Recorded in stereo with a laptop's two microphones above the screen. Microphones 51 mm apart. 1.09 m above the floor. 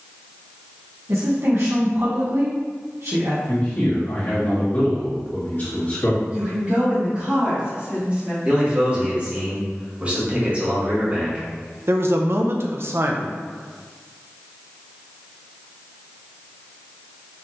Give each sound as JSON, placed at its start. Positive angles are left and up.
{"t": 1.1, "sound": "a woman speaking", "side_deg": -65, "distance_m": 1.1}
{"t": 3.5, "sound": "a man speaking", "side_deg": 35, "distance_m": 1.4}
{"t": 6.3, "sound": "a woman speaking", "side_deg": -30, "distance_m": 1.9}
{"t": 8.4, "sound": "a man speaking", "side_deg": -25, "distance_m": 1.5}
{"t": 11.9, "sound": "a man speaking", "side_deg": -50, "distance_m": 0.5}